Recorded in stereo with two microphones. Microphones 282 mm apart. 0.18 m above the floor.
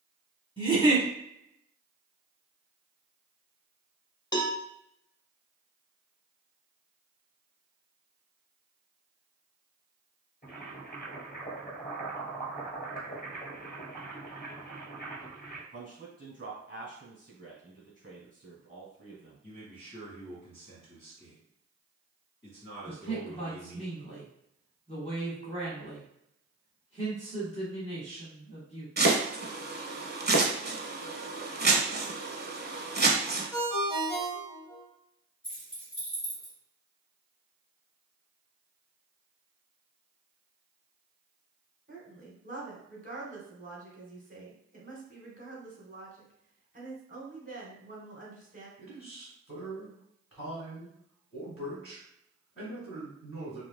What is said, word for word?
Von Schlichten dropped ash from his cigarette into the tray that served all three of them. You may be sure he will consent to escape. It's not The as though pig we gave bites him... meanly, the wave grandly. Hints a diminution of beauty. Certainly. Love it, regardless of logic, as you say. It must be regardless of logic. And it's only then one will understand. It is fir, pine, or birch. I never know the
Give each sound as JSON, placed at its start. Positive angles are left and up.
{"t": 0.6, "sound": "a giggle", "side_deg": -20, "distance_m": 1.3}
{"t": 4.3, "sound": "a cowbell", "side_deg": 15, "distance_m": 0.5}
{"t": 10.4, "sound": "boiling", "side_deg": 35, "distance_m": 1.1}
{"t": 15.7, "sound": "a man speaking", "side_deg": -30, "distance_m": 1.6}
{"t": 19.4, "sound": "a man speaking", "side_deg": 40, "distance_m": 1.9}
{"t": 22.9, "sound": "a man speaking", "side_deg": 25, "distance_m": 1.1}
{"t": 29.0, "sound": "chopping", "side_deg": -35, "distance_m": 0.6}
{"t": 33.5, "sound": "a ringtone", "side_deg": 10, "distance_m": 1.9}
{"t": 35.4, "sound": "keys jangling", "side_deg": 55, "distance_m": 1.9}
{"t": 41.9, "sound": "a woman speaking", "side_deg": -30, "distance_m": 1.2}
{"t": 48.8, "sound": "a man speaking", "side_deg": -5, "distance_m": 1.8}